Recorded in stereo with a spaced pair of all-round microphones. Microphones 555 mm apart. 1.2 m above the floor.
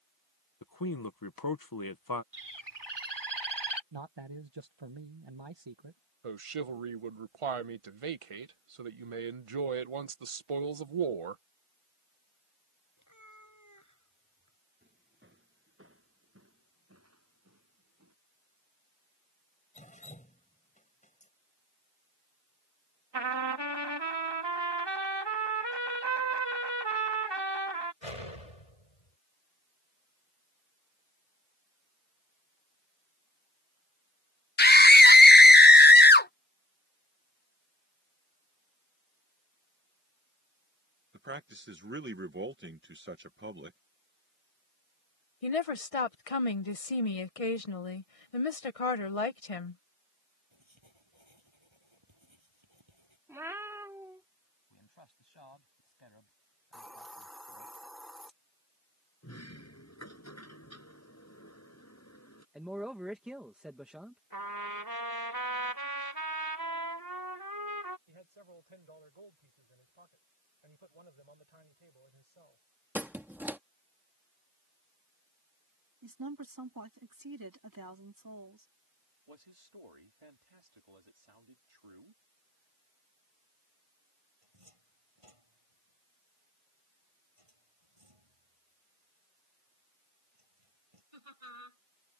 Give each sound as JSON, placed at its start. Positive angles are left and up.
{"t": 0.6, "sound": "a man speaking", "side_deg": 40}
{"t": 2.3, "sound": "a bird", "side_deg": -45}
{"t": 3.9, "sound": "a man speaking", "side_deg": -50}
{"t": 6.2, "sound": "a man speaking", "side_deg": -65}
{"t": 13.0, "sound": "a cat meowing", "side_deg": 30}
{"t": 14.8, "sound": "footsteps", "side_deg": -20}
{"t": 19.8, "sound": "dripping", "side_deg": 15}
{"t": 23.1, "sound": "a trumpet", "side_deg": -45}
{"t": 28.0, "sound": "an explosion", "side_deg": 85}
{"t": 34.6, "sound": "a scream", "side_deg": 20}
{"t": 41.1, "sound": "a man speaking", "side_deg": -20}
{"t": 45.4, "sound": "a woman speaking", "side_deg": 75}
{"t": 50.5, "sound": "writing", "side_deg": -55}
{"t": 53.3, "sound": "a cat meowing", "side_deg": -5}
{"t": 54.7, "sound": "a man speaking", "side_deg": 50}
{"t": 56.7, "sound": "a hiss", "side_deg": 0}
{"t": 59.2, "sound": "a sliding door", "side_deg": 25}
{"t": 62.5, "sound": "a man speaking", "side_deg": 0}
{"t": 64.3, "sound": "a trumpet", "side_deg": -40}
{"t": 68.1, "sound": "a man speaking", "side_deg": -65}
{"t": 73.0, "sound": "a squeak", "side_deg": -5}
{"t": 76.0, "sound": "a woman speaking", "side_deg": -35}
{"t": 79.3, "sound": "a man speaking", "side_deg": -65}
{"t": 84.4, "sound": "a cupboard door", "side_deg": -70}
{"t": 91.1, "sound": "laughter", "side_deg": -70}